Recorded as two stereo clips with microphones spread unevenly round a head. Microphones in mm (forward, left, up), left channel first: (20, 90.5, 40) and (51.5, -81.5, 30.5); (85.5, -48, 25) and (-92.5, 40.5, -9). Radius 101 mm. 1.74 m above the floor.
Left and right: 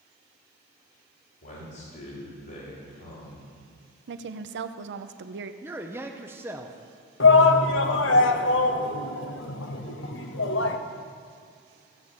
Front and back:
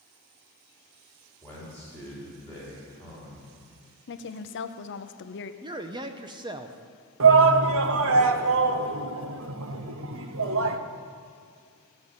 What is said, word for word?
Whence did they come? Metian himself was almost delirious. You're a yank yourself. From your heart, apple. People like.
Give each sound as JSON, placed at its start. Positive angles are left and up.
{"t": 1.4, "sound": "a man speaking", "azimuth_deg": 80, "distance_m": 3.5}
{"t": 4.1, "sound": "a woman speaking", "azimuth_deg": -60, "distance_m": 0.7}
{"t": 5.6, "sound": "a man speaking", "azimuth_deg": -150, "distance_m": 0.6}
{"t": 7.2, "sound": "a shout", "azimuth_deg": 130, "distance_m": 1.0}